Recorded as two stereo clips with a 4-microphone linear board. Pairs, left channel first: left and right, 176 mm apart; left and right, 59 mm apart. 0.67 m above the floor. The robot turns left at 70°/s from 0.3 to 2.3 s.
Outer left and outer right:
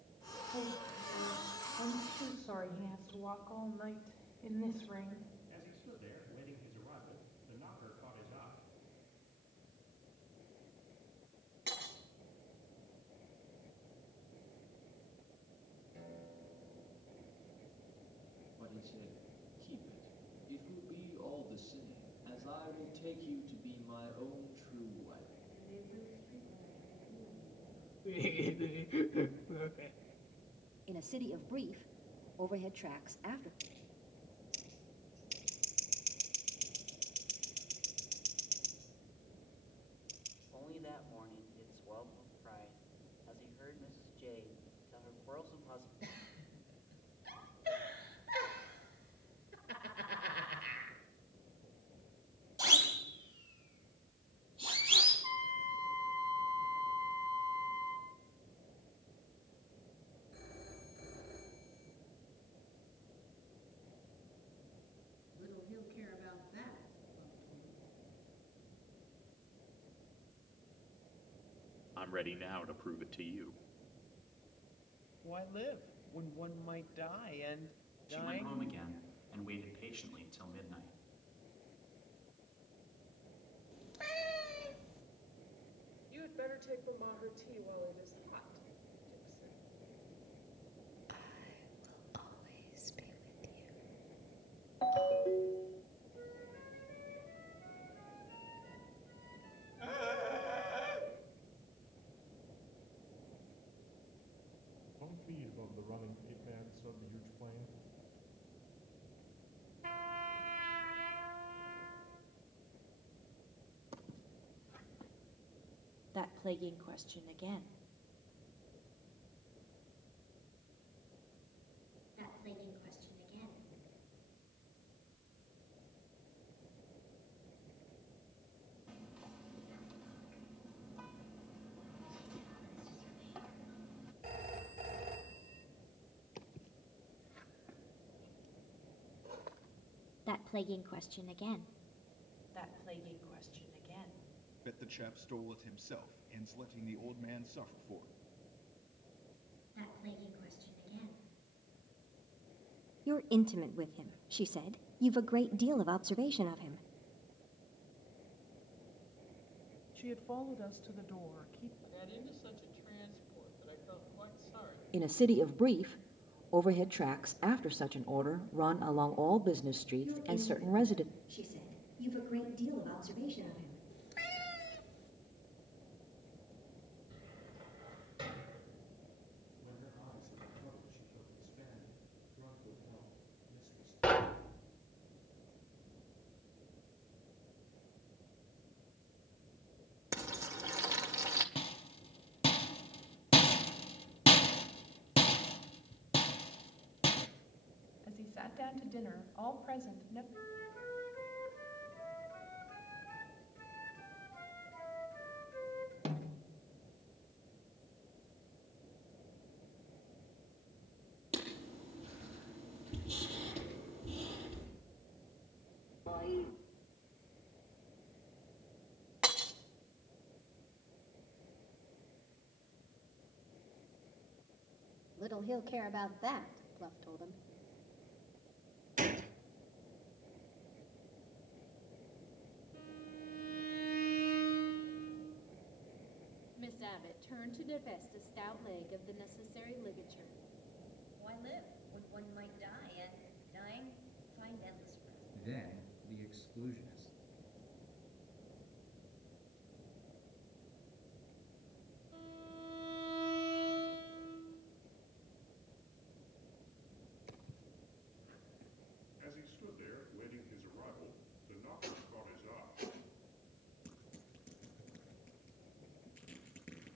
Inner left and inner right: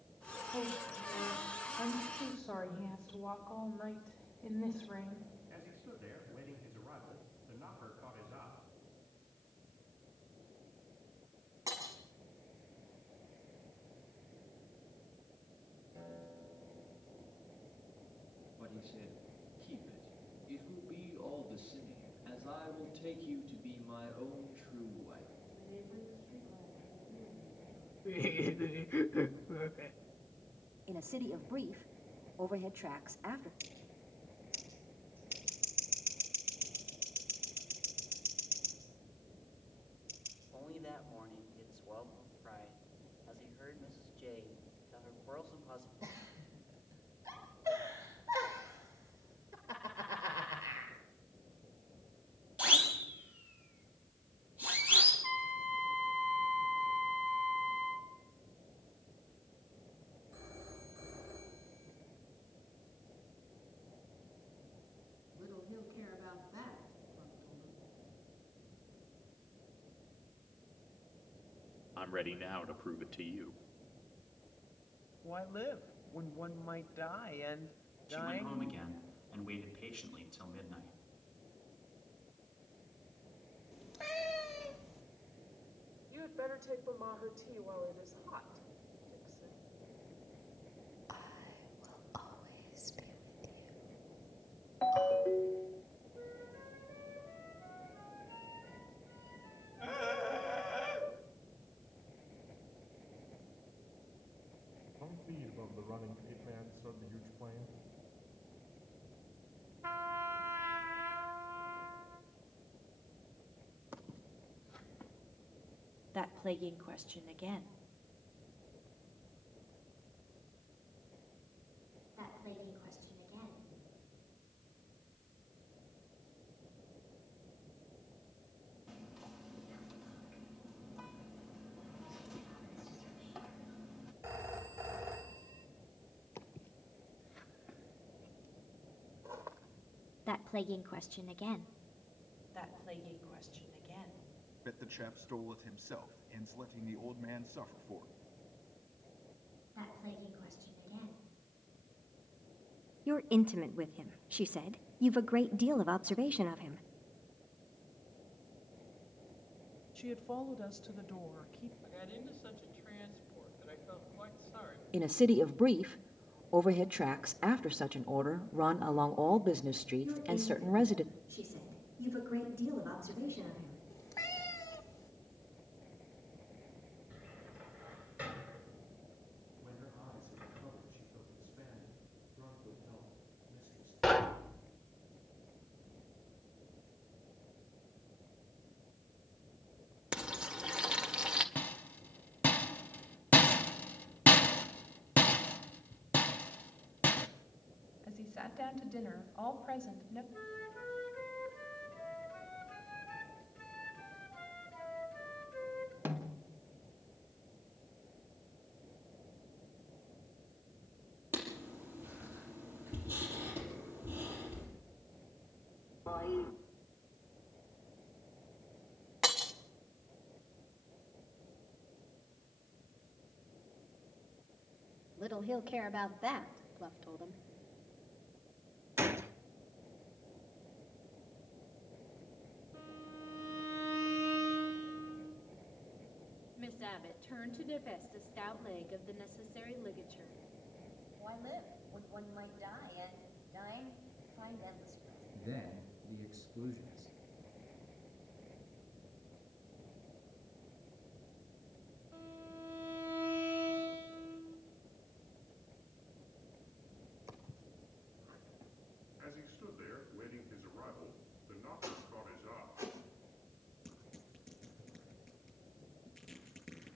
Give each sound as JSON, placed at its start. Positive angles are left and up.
{"t": 0.5, "sound": "a woman speaking", "azimuth_deg": 135, "distance_m": 2.5}
{"t": 5.5, "sound": "a man speaking", "side_deg": -45, "distance_m": 4.0}
{"t": 11.7, "sound": "breaking glass", "side_deg": -85, "distance_m": 5.0}
{"t": 15.9, "sound": "a guitar", "side_deg": -65, "distance_m": 8.5}
{"t": 18.6, "sound": "a man speaking", "side_deg": -20, "distance_m": 7.5}
{"t": 25.6, "sound": "a woman speaking", "side_deg": -60, "distance_m": 6.0}
{"t": 28.1, "sound": "laughter", "side_deg": 35, "distance_m": 0.6}
{"t": 30.9, "sound": "a woman speaking", "side_deg": -45, "distance_m": 1.1}
{"t": 33.6, "sound": "scissors", "side_deg": -45, "distance_m": 4.0}
{"t": 40.5, "sound": "a man speaking", "side_deg": 10, "distance_m": 3.0}
{"t": 46.0, "sound": "a giggle", "side_deg": -70, "distance_m": 4.0}
{"t": 52.6, "sound": "a siren", "side_deg": -20, "distance_m": 5.0}
{"t": 55.2, "sound": "a trumpet", "side_deg": -20, "distance_m": 5.0}
{"t": 60.3, "sound": "a phone ringing", "side_deg": -70, "distance_m": 7.0}
{"t": 65.3, "sound": "a woman speaking", "side_deg": -80, "distance_m": 6.5}
{"t": 72.0, "sound": "a man speaking", "side_deg": 0, "distance_m": 1.0}
{"t": 75.2, "sound": "a woman speaking", "side_deg": 50, "distance_m": 0.9}
{"t": 78.1, "sound": "a man speaking", "side_deg": 5, "distance_m": 5.5}
{"t": 83.7, "sound": "a cat meowing", "side_deg": 0, "distance_m": 2.5}
{"t": 86.1, "sound": "a woman speaking", "side_deg": -65, "distance_m": 3.0}
{"t": 91.1, "sound": "whispering", "side_deg": -75, "distance_m": 3.5}
{"t": 94.8, "sound": "a ringtone", "side_deg": 30, "distance_m": 0.9}
{"t": 96.1, "sound": "a flute", "side_deg": -65, "distance_m": 9.0}
{"t": 99.8, "sound": "a scream", "side_deg": 0, "distance_m": 5.5}
{"t": 105.0, "sound": "a man speaking", "side_deg": -55, "distance_m": 1.9}
{"t": 109.8, "sound": "a trumpet", "side_deg": -55, "distance_m": 3.0}
{"t": 113.9, "sound": "footsteps", "side_deg": -35, "distance_m": 1.7}
{"t": 116.1, "sound": "a woman speaking", "side_deg": -25, "distance_m": 0.9}
{"t": 122.2, "sound": "a woman speaking", "side_deg": -65, "distance_m": 7.0}
{"t": 128.9, "sound": "whispering", "side_deg": -5, "distance_m": 0.8}
{"t": 134.2, "sound": "a phone ringing", "side_deg": -55, "distance_m": 2.5}
{"t": 136.3, "sound": "footsteps", "side_deg": 50, "distance_m": 0.9}
{"t": 140.3, "sound": "a woman speaking", "side_deg": 30, "distance_m": 0.6}
{"t": 142.5, "sound": "a woman speaking", "side_deg": 5, "distance_m": 3.5}
{"t": 144.7, "sound": "a man speaking", "side_deg": -50, "distance_m": 1.1}
{"t": 149.8, "sound": "a woman speaking", "side_deg": -75, "distance_m": 9.0}
{"t": 153.1, "sound": "a woman speaking", "side_deg": -25, "distance_m": 0.5}
{"t": 159.9, "sound": "a woman speaking", "side_deg": 10, "distance_m": 1.0}
{"t": 161.8, "sound": "a woman speaking", "side_deg": 30, "distance_m": 2.5}
{"t": 164.9, "sound": "a woman speaking", "side_deg": -30, "distance_m": 0.5}
{"t": 170.0, "sound": "a woman speaking", "side_deg": -50, "distance_m": 9.5}
{"t": 173.9, "sound": "a cat meowing", "side_deg": 85, "distance_m": 0.9}
{"t": 177.1, "sound": "a cupboard door", "side_deg": -25, "distance_m": 3.0}
{"t": 179.6, "sound": "a man speaking", "side_deg": -50, "distance_m": 8.0}
{"t": 184.0, "sound": "knocking", "side_deg": 10, "distance_m": 1.2}
{"t": 190.1, "sound": "frying", "side_deg": -15, "distance_m": 1.5}
{"t": 191.6, "sound": "a rattle", "side_deg": 35, "distance_m": 0.6}
{"t": 198.0, "sound": "a woman speaking", "side_deg": 15, "distance_m": 4.0}
{"t": 200.3, "sound": "a flute", "side_deg": 15, "distance_m": 5.0}
{"t": 206.1, "sound": "a snare drum", "side_deg": -40, "distance_m": 1.7}
{"t": 211.3, "sound": "writing", "side_deg": -40, "distance_m": 6.5}
{"t": 216.1, "sound": "a toilet flushing", "side_deg": 55, "distance_m": 1.3}
{"t": 219.2, "sound": "breaking glass", "side_deg": -5, "distance_m": 1.4}
{"t": 225.2, "sound": "a woman speaking", "side_deg": -20, "distance_m": 1.4}
{"t": 229.0, "sound": "a gunshot", "side_deg": -50, "distance_m": 0.5}
{"t": 232.7, "sound": "a violin", "side_deg": -60, "distance_m": 7.0}
{"t": 236.6, "sound": "a woman speaking", "side_deg": 25, "distance_m": 1.7}
{"t": 241.2, "sound": "a woman speaking", "side_deg": -75, "distance_m": 4.0}
{"t": 245.3, "sound": "a man speaking", "side_deg": -85, "distance_m": 6.0}
{"t": 252.1, "sound": "a violin", "side_deg": -35, "distance_m": 4.0}
{"t": 257.3, "sound": "footsteps", "side_deg": -70, "distance_m": 2.5}
{"t": 259.2, "sound": "a man speaking", "side_deg": -45, "distance_m": 8.0}
{"t": 261.8, "sound": "footsteps", "side_deg": -60, "distance_m": 7.0}
{"t": 263.9, "sound": "tearing paper", "side_deg": 10, "distance_m": 7.5}